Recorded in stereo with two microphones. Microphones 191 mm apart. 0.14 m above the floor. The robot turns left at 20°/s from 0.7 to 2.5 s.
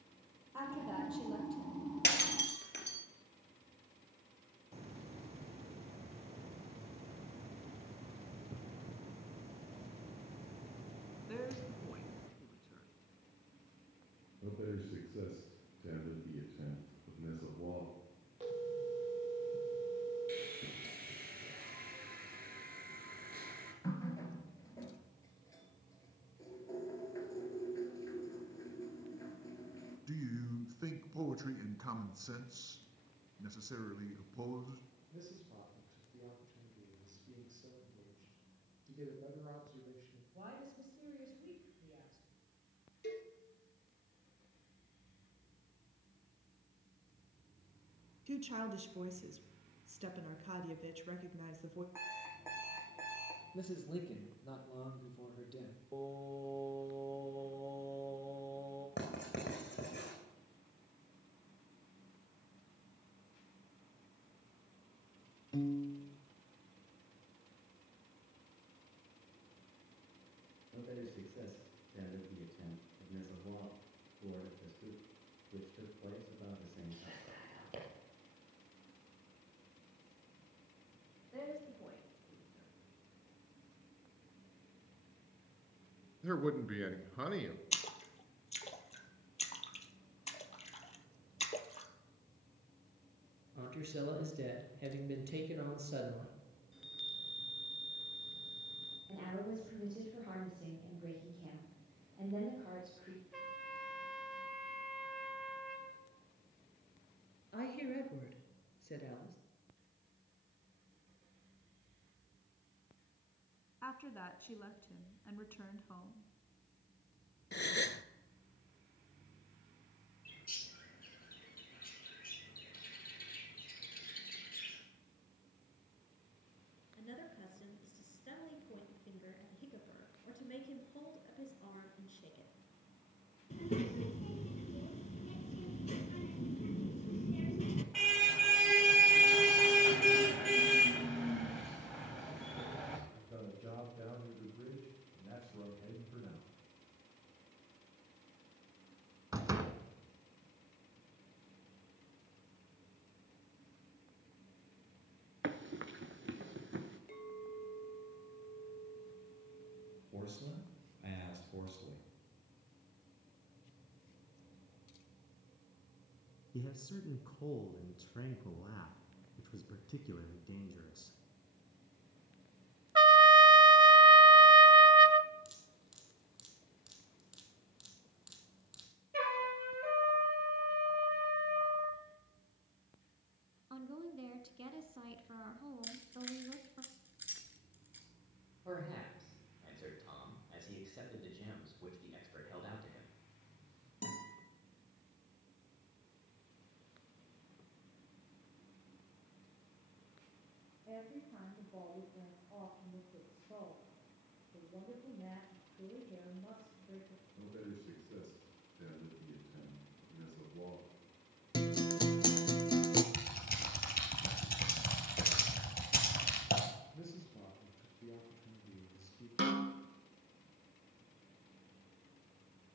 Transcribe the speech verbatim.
After that, she left him. There's the point, he returned. A better success to have it be attempt with Nessa Wall. Do you think poetry and common sense necessarily opposed? Missus Potter took the opportunity of his being so engaged to get a better observation. Why this mysterious week, he asked. Two childish voices. Stepan Arkadyevitch recognized the voice. Missus Lincoln, not long before her death. Oh. No better success to have it the attempt of Nessa Wall, Lord of Festook, which took place about the same time. There's the point, he returned. There wouldn't be any honey in it. Aunt Drusilla is dead, having been taken on suddenly. An hour was permitted for harnessing and breaking camp, and then the carts creaked. I hear Edward, said Alice. After that, she left him and returned home. Another custom is to steadily point the finger at the hiccuper, or to make him hold up his arm and shake it. We've got a job down near the bridge, and that's where I'm heading for now. Horseman? I asked hoarsely. He had a certain cold and tranquil laugh, which was particularly dangerous. On going there to get a site for our home, though we looked for... Perhaps, answered Tom, as he accepted the gems which the expert held out to him. Every time the ball would glance off from the thick skull, the wonderful mat of curly hair must break it. No better success than with the attempt of Nessa Wall. Missus Potter took the opportunity to speak.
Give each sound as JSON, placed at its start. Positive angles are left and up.
{"t": 0.5, "sound": "a woman speaking", "side_deg": -10, "distance_m": 4.5}
{"t": 2.0, "sound": "breaking glass", "side_deg": 60, "distance_m": 2.0}
{"t": 4.7, "sound": "a hiss", "side_deg": -35, "distance_m": 2.5}
{"t": 11.3, "sound": "a woman speaking", "side_deg": 5, "distance_m": 1.2}
{"t": 14.4, "sound": "a man speaking", "side_deg": -70, "distance_m": 3.5}
{"t": 18.4, "sound": "a phone ringing", "side_deg": -35, "distance_m": 8.0}
{"t": 20.3, "sound": "sawing", "side_deg": -55, "distance_m": 1.9}
{"t": 23.8, "sound": "a running tap", "side_deg": 15, "distance_m": 1.7}
{"t": 30.1, "sound": "a man speaking", "side_deg": -20, "distance_m": 1.2}
{"t": 35.1, "sound": "a man speaking", "side_deg": -40, "distance_m": 5.5}
{"t": 40.3, "sound": "a woman speaking", "side_deg": -45, "distance_m": 5.5}
{"t": 43.0, "sound": "a cowbell", "side_deg": 60, "distance_m": 3.0}
{"t": 48.3, "sound": "a woman speaking", "side_deg": -35, "distance_m": 1.3}
{"t": 52.0, "sound": "an alarm clock", "side_deg": -15, "distance_m": 4.0}
{"t": 53.5, "sound": "a man speaking", "side_deg": 25, "distance_m": 4.0}
{"t": 55.9, "sound": "singing", "side_deg": -15, "distance_m": 1.0}
{"t": 59.0, "sound": "writing", "side_deg": 65, "distance_m": 4.0}
{"t": 65.5, "sound": "a piano", "side_deg": 20, "distance_m": 0.7}
{"t": 70.7, "sound": "a man speaking", "side_deg": -55, "distance_m": 5.5}
{"t": 76.9, "sound": "whispering", "side_deg": -45, "distance_m": 4.5}
{"t": 81.3, "sound": "a woman speaking", "side_deg": 0, "distance_m": 7.5}
{"t": 86.2, "sound": "a man speaking", "side_deg": -5, "distance_m": 1.3}
{"t": 87.7, "sound": "a splash", "side_deg": 35, "distance_m": 1.0}
{"t": 93.5, "sound": "a man speaking", "side_deg": -60, "distance_m": 3.0}
{"t": 96.7, "sound": "a chime", "side_deg": 0, "distance_m": 1.9}
{"t": 99.1, "sound": "a woman speaking", "side_deg": -25, "distance_m": 5.0}
{"t": 103.3, "sound": "a trumpet", "side_deg": 0, "distance_m": 2.5}
{"t": 107.5, "sound": "a woman speaking", "side_deg": 60, "distance_m": 2.5}
{"t": 113.8, "sound": "a woman speaking", "side_deg": 10, "distance_m": 1.1}
{"t": 117.5, "sound": "a gasp", "side_deg": 70, "distance_m": 0.5}
{"t": 120.2, "sound": "a bird", "side_deg": 50, "distance_m": 2.0}
{"t": 127.0, "sound": "a woman speaking", "side_deg": 40, "distance_m": 2.5}
{"t": 133.5, "sound": "a child speaking", "side_deg": 40, "distance_m": 0.9}
{"t": 137.9, "sound": "a car horn", "side_deg": 0, "distance_m": 5.0}
{"t": 143.1, "sound": "a man speaking", "side_deg": -15, "distance_m": 9.5}
{"t": 149.3, "sound": "a door slam", "side_deg": -20, "distance_m": 1.2}
{"t": 155.4, "sound": "running footsteps", "side_deg": -85, "distance_m": 1.0}
{"t": 157.1, "sound": "a clink", "side_deg": 50, "distance_m": 1.6}
{"t": 160.1, "sound": "a man speaking", "side_deg": -65, "distance_m": 3.5}
{"t": 166.5, "sound": "a man speaking", "side_deg": 25, "distance_m": 1.1}
{"t": 172.9, "sound": "a trumpet", "side_deg": -25, "distance_m": 0.5}
{"t": 175.4, "sound": "dripping", "side_deg": -5, "distance_m": 2.5}
{"t": 179.1, "sound": "a trumpet", "side_deg": -55, "distance_m": 3.5}
{"t": 183.7, "sound": "a woman speaking", "side_deg": -30, "distance_m": 1.2}
{"t": 185.8, "sound": "keys jangling", "side_deg": -10, "distance_m": 1.5}
{"t": 188.7, "sound": "a man speaking", "side_deg": -20, "distance_m": 6.5}
{"t": 194.0, "sound": "a guitar", "side_deg": 45, "distance_m": 5.0}
{"t": 200.9, "sound": "a woman speaking", "side_deg": -10, "distance_m": 3.5}
{"t": 207.4, "sound": "a man speaking", "side_deg": -70, "distance_m": 6.5}
{"t": 211.5, "sound": "a guitar", "side_deg": 25, "distance_m": 0.8}
{"t": 213.1, "sound": "typing on a keyboard", "side_deg": 55, "distance_m": 2.0}
{"t": 216.9, "sound": "a man speaking", "side_deg": 15, "distance_m": 3.0}
{"t": 219.4, "sound": "a snare drum", "side_deg": -65, "distance_m": 4.0}